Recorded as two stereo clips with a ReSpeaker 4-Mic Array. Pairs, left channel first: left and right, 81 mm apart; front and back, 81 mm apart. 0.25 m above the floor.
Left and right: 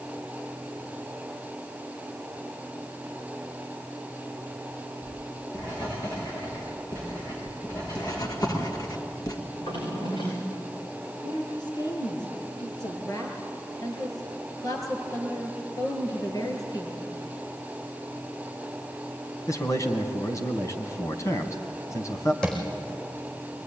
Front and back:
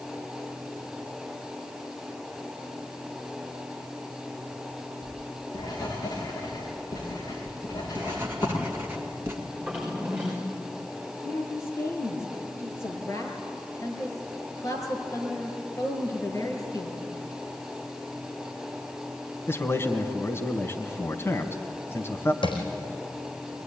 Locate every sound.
5.0 s writing: 45° left, 9 m
7.5 s writing: 120° left, 2.5 m
9.5 s a drawer: 105° left, 10 m
11.2 s a woman speaking: 60° left, 5.5 m
13.1 s a woman speaking: 50° left, 5 m
19.5 s a man speaking: 55° left, 2.0 m
22.4 s tapping: 10° left, 4.5 m